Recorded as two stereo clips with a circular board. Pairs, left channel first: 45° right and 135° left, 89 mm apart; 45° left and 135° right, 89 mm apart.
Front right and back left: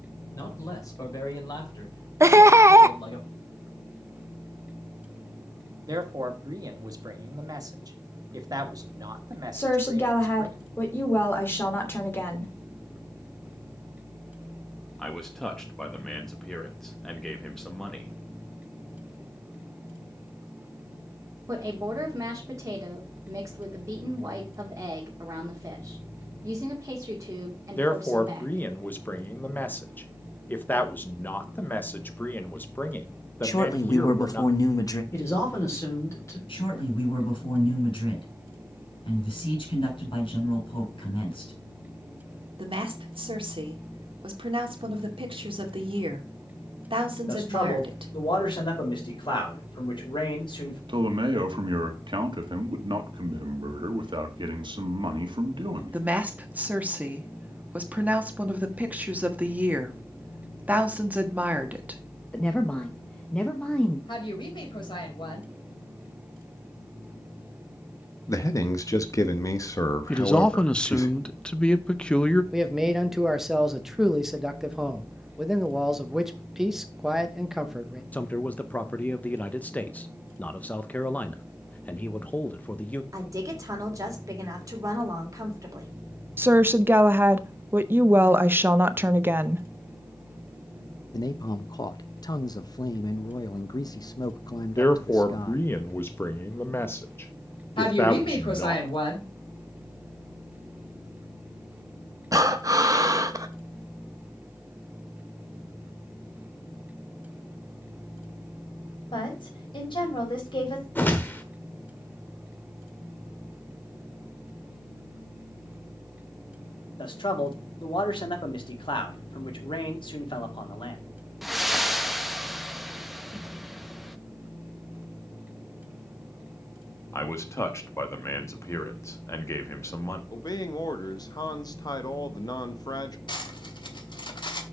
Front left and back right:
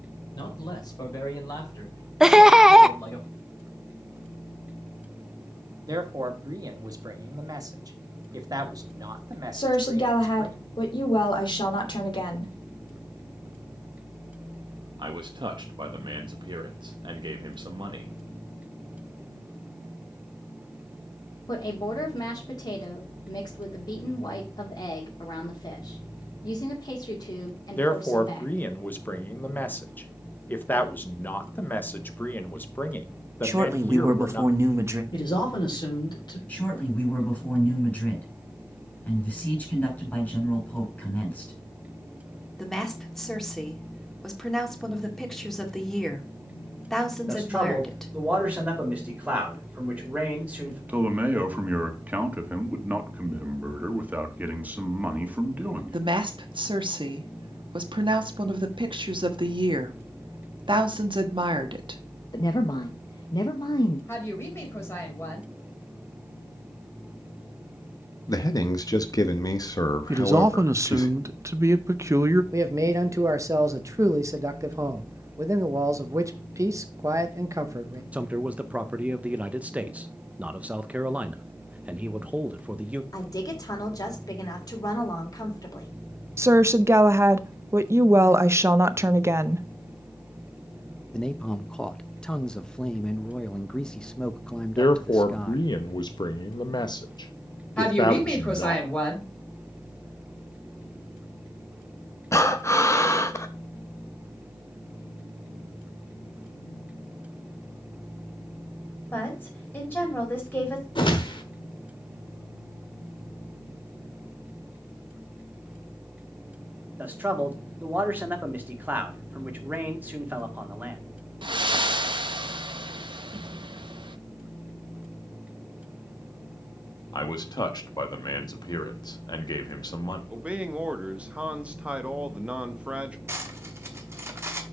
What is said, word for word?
Sir, said Galahad, what you will I shall not turn again. I was touched by the man's appearance, and gave him some money. Put a border of mashed potato mixed with the beaten white of egg around the fish, using a pastry tube and Therefore, Brian was bringing the message. If that was not the message Brian was bringing, the Shortly we were before not... New Madrid. It is often assumed to... Shortly we were before New Madrid, and the siege conducted by General Pope commenced. The Masked Circe was pronounced one of the pictures of the year. Thousands Thus admired troubled, it. The water sent up a misty cloud, from which rain soon... Ptolomeo, from your account of him, would not commit a murder without getting some money from doing it. The Masked Circe was pronounced one of the pictures of the year. Thousands admired it. But never mind. Never mind. How do you read me, Procyon one? The headings just given may serve. It is However, often assumed to be a peculiar... We have made unto ourselves a truly seductive home, within the walls of which peace, quiet, and comfort reign. Sumter was the property of the United States, not of South Carolina, and he would hold it for the Union. I'd dig a tunnel just big enough to run along comfortably. Sir, said Galahad, wit you well I shall not turn again. The napalm caught. Tongues of flame and royal and greasy smoke climbed Therefore, up to the sky. Brian was bringing the message. How do you read me, Procyon one? But, in general, this gave us... Thus troubled, the water sent up a misty cloud, from which rain soon fell upon the land. I was touched by the man's appearance, and gave him some money. Obeying orders, Hans tied all the non-fragile...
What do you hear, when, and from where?
0.3 s a man speaking: 10° left, 3 m; by 3.2 s 15° right, 4 m
2.2 s laughter: 145° left, 0.5 m
5.9 s a man speaking: straight behind, 1.5 m
9.5 s a woman speaking: 20° left, 2.5 m
15.0 s a man speaking: 130° right, 1.0 m
21.5 s a woman speaking: 80° left, 1.8 m
27.8 s a man speaking: straight ahead, 0.9 m
33.4 s a man speaking: 80° right, 0.9 m
35.1 s a man speaking: 15° left, 3.5 m
36.5 s a man speaking: 30° right, 4.5 m
42.6 s a woman speaking: 130° left, 1.8 m
47.3 s a man speaking: 55° right, 2.5 m
50.9 s a man speaking: 155° left, 1.5 m
55.9 s a woman speaking: 155° right, 1.2 m
62.3 s a woman speaking: 30° left, 0.8 m
64.1 s a woman speaking: 15° right, 3.5 m
68.3 s a man speaking: 5° left, 0.8 m
70.1 s a man speaking: 115° right, 0.6 m
72.5 s a man speaking: 140° right, 1.0 m
78.1 s a man speaking: 85° right, 0.6 m
83.1 s a woman speaking: 85° left, 2.5 m
86.4 s a woman speaking: 175° right, 0.6 m
91.1 s a man speaking: 35° right, 0.5 m
94.8 s a man speaking: 15° left, 0.6 m
97.8 s a woman speaking: 35° right, 3.5 m
102.3 s breathing: 95° left, 0.8 m
109.1 s a woman speaking: 20° right, 4 m
111.0 s a whoosh: 25° left, 1.2 m
117.0 s a man speaking: 65° right, 1.6 m
121.4 s breathing: 135° right, 0.7 m
127.1 s a man speaking: 10° left, 1.3 m
130.3 s a man speaking: 65° right, 1.0 m
133.3 s cutlery clinking: 75° right, 1.2 m